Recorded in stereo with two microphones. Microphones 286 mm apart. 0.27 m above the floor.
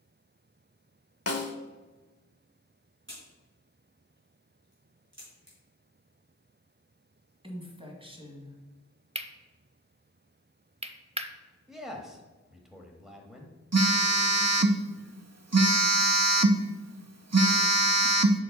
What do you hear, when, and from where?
1.3 s a snare drum: 55° left (ahead or behind), 0.8 m
3.1 s a crack: 45° right (ahead or behind), 3.5 m
7.4 s a woman speaking: 20° right (ahead or behind), 1.7 m
9.2 s cutlery clinking: 20° right (ahead or behind), 0.6 m
11.7 s a man speaking: centre (ahead or behind), 1.0 m
13.7 s a phone buzzing: 65° right (ahead or behind), 0.6 m